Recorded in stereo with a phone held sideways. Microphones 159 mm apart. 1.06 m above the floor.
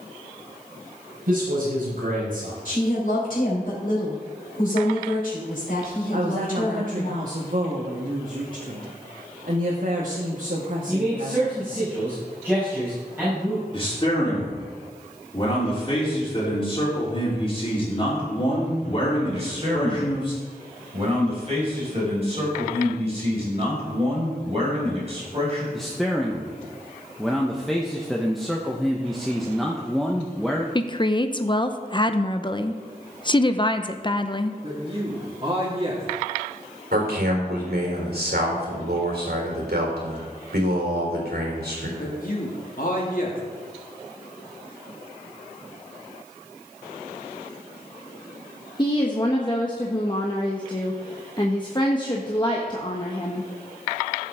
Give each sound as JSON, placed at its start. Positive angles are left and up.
{"t": 1.3, "sound": "a man speaking", "side_deg": -60, "distance_m": 5.0}
{"t": 2.6, "sound": "a woman speaking", "side_deg": 60, "distance_m": 3.5}
{"t": 6.1, "sound": "a woman speaking", "side_deg": -60, "distance_m": 1.5}
{"t": 10.9, "sound": "a man speaking", "side_deg": -15, "distance_m": 5.0}
{"t": 13.7, "sound": "a man speaking", "side_deg": 30, "distance_m": 3.5}
{"t": 19.3, "sound": "a man speaking", "side_deg": -40, "distance_m": 5.5}
{"t": 25.7, "sound": "a man speaking", "side_deg": 0, "distance_m": 1.1}
{"t": 30.8, "sound": "a woman speaking", "side_deg": 30, "distance_m": 0.6}
{"t": 34.6, "sound": "a man speaking", "side_deg": -30, "distance_m": 2.5}
{"t": 36.9, "sound": "a man speaking", "side_deg": -80, "distance_m": 3.5}
{"t": 42.0, "sound": "a man speaking", "side_deg": 60, "distance_m": 2.5}
{"t": 48.8, "sound": "a woman speaking", "side_deg": 30, "distance_m": 1.1}